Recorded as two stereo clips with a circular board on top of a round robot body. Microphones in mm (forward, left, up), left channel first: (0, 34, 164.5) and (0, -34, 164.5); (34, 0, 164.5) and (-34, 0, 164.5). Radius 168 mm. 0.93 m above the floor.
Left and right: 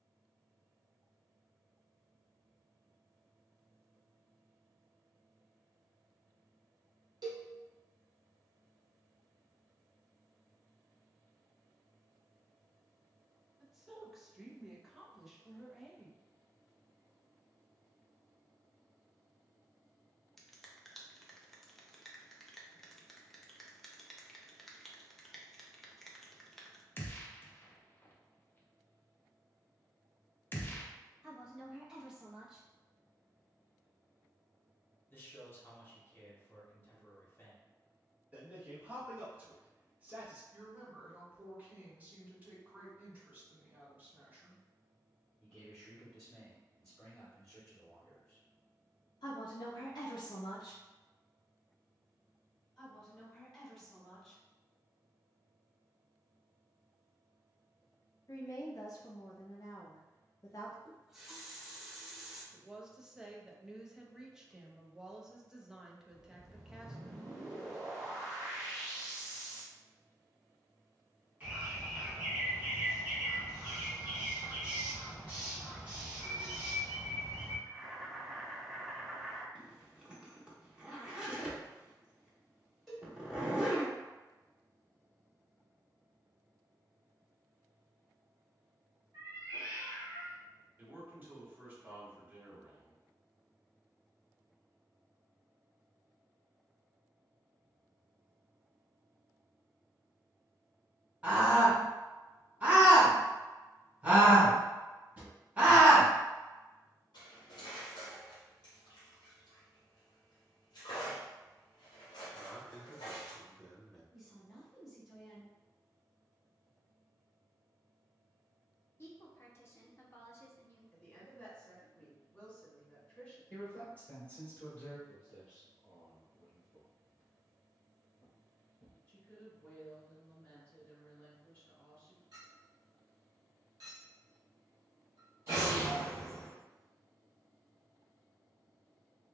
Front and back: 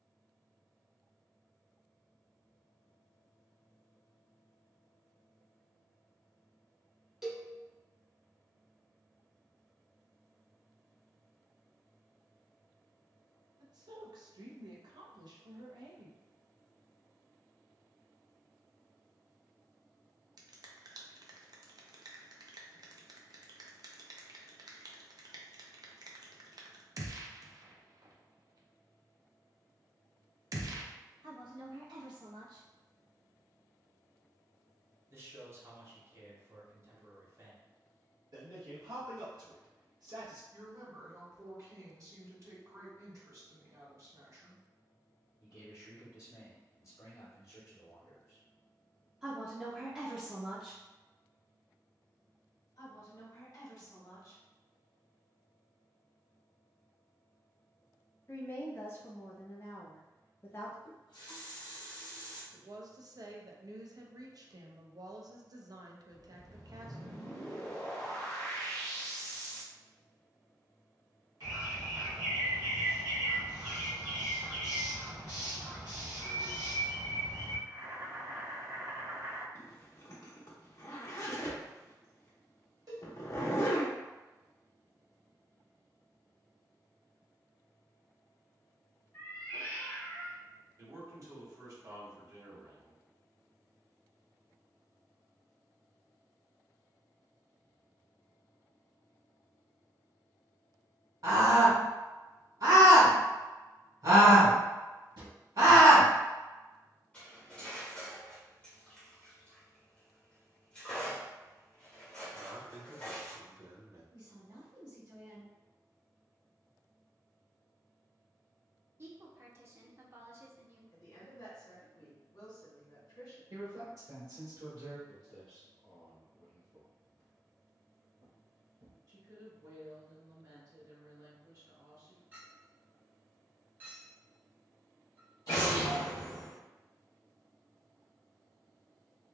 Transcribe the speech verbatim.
That's so extremely accomplished for her age. I want to know her ever so much. This shows how much he cared for contemporary fame. Then they came hopping up to it, satisfied. You remember how poor Cain seemed to take great interest in the Atom Smasher. He gave a shriek of dismay and sprang up in search of the Wanderers. I want to know her ever so much. I want to know her ever so much. He remained thus for more than an hour, without... It was to say that news had reached him of Wallace's design to attack the castle. It worked until the first gong for dinner rang. Ah! Ah! Ah! Ah! Ah, intervention, then. We saw nothing, citoyen. Equal partition abolishes the new... At the end of that second week, Wilson knew that Tricia... He reflects then, since to observe footsteps on wooden floor. She could have wailed and lamented and relinquished all she...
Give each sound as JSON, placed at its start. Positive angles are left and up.
{"t": 7.2, "sound": "a cowbell", "azimuth_deg": -95, "distance_m": 0.9}
{"t": 13.6, "sound": "a woman speaking", "azimuth_deg": -175, "distance_m": 0.8}
{"t": 20.4, "sound": "a finger snap", "azimuth_deg": 175, "distance_m": 0.6}
{"t": 27.0, "sound": "a gunshot", "azimuth_deg": 150, "distance_m": 0.6}
{"t": 31.2, "sound": "a woman speaking", "azimuth_deg": -170, "distance_m": 1.0}
{"t": 35.1, "sound": "a man speaking", "azimuth_deg": 140, "distance_m": 1.6}
{"t": 38.3, "sound": "a man speaking", "azimuth_deg": -160, "distance_m": 1.1}
{"t": 40.5, "sound": "a woman speaking", "azimuth_deg": -155, "distance_m": 1.7}
{"t": 45.4, "sound": "a man speaking", "azimuth_deg": 10, "distance_m": 1.2}
{"t": 49.2, "sound": "a woman speaking", "azimuth_deg": 100, "distance_m": 0.5}
{"t": 52.8, "sound": "a woman speaking", "azimuth_deg": 5, "distance_m": 1.4}
{"t": 58.3, "sound": "a woman speaking", "azimuth_deg": 55, "distance_m": 0.8}
{"t": 60.9, "sound": "a running tap", "azimuth_deg": -5, "distance_m": 0.6}
{"t": 62.5, "sound": "a woman speaking", "azimuth_deg": -170, "distance_m": 0.7}
{"t": 66.1, "sound": "a whoosh", "azimuth_deg": -65, "distance_m": 1.0}
{"t": 71.4, "sound": "a bird", "azimuth_deg": -155, "distance_m": 1.3}
{"t": 77.7, "sound": "boiling", "azimuth_deg": -170, "distance_m": 1.1}
{"t": 79.5, "sound": "a zipper", "azimuth_deg": -15, "distance_m": 1.1}
{"t": 82.9, "sound": "a cowbell", "azimuth_deg": 180, "distance_m": 1.6}
{"t": 89.1, "sound": "a cat meowing", "azimuth_deg": -55, "distance_m": 1.5}
{"t": 90.8, "sound": "a man speaking", "azimuth_deg": -155, "distance_m": 1.6}
{"t": 101.2, "sound": "a scream", "azimuth_deg": -160, "distance_m": 1.9}
{"t": 105.2, "sound": "a drawer", "azimuth_deg": -160, "distance_m": 1.8}
{"t": 107.1, "sound": "cutlery clinking", "azimuth_deg": 75, "distance_m": 0.6}
{"t": 112.3, "sound": "a man speaking", "azimuth_deg": 170, "distance_m": 1.6}
{"t": 114.1, "sound": "a woman speaking", "azimuth_deg": -175, "distance_m": 1.6}
{"t": 119.0, "sound": "a woman speaking", "azimuth_deg": 135, "distance_m": 0.9}
{"t": 120.9, "sound": "a woman speaking", "azimuth_deg": 20, "distance_m": 1.4}
{"t": 123.5, "sound": "a man speaking", "azimuth_deg": 155, "distance_m": 1.5}
{"t": 125.1, "sound": "footsteps", "azimuth_deg": -20, "distance_m": 1.0}
{"t": 129.1, "sound": "a woman speaking", "azimuth_deg": 155, "distance_m": 1.5}
{"t": 132.3, "sound": "a clink", "azimuth_deg": -115, "distance_m": 0.8}
{"t": 135.5, "sound": "an explosion", "azimuth_deg": -35, "distance_m": 0.5}